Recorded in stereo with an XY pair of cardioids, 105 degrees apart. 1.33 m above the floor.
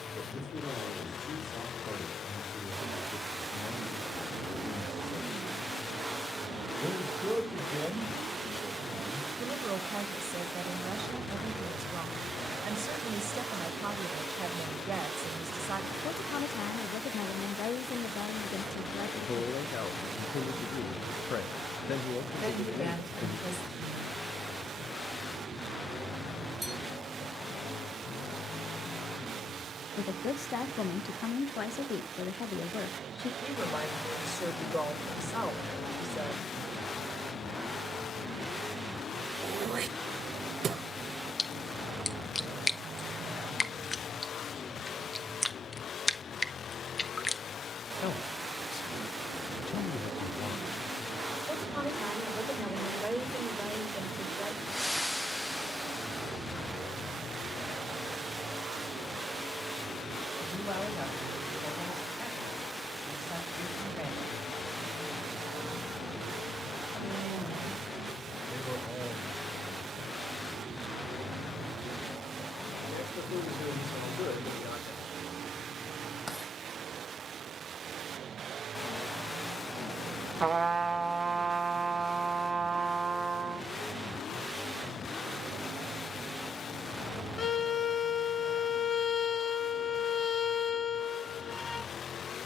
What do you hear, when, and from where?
0.1 s a man speaking: 50° left, 5 m; by 5.4 s 55° left, 2 m
6.8 s a man speaking: straight ahead, 8 m
9.4 s a woman speaking: 45° right, 1.5 m
16.0 s a woman speaking: 65° left, 0.6 m
19.1 s a man speaking: 60° left, 0.8 m
22.4 s a woman speaking: 20° left, 6.5 m
26.6 s a bell: straight ahead, 1.7 m
30.0 s a woman speaking: 55° left, 1.3 m
33.4 s a woman speaking: 15° left, 4 m
39.4 s throat clearing: 55° right, 1.3 m
41.4 s a splash: 25° left, 1.2 m
48.0 s a man speaking: 65° left, 0.9 m
51.5 s a woman speaking: straight ahead, 4.5 m
54.7 s breathing: 10° left, 0.6 m
60.4 s a man speaking: 35° left, 8 m
66.9 s a woman speaking: 40° left, 3 m
68.5 s a man speaking: 10° left, 6 m
72.9 s a man speaking: 60° left, 4 m
76.3 s writing: 25° left, 4.5 m
80.4 s a trumpet: 30° right, 0.9 m
87.4 s a violin: 35° left, 0.9 m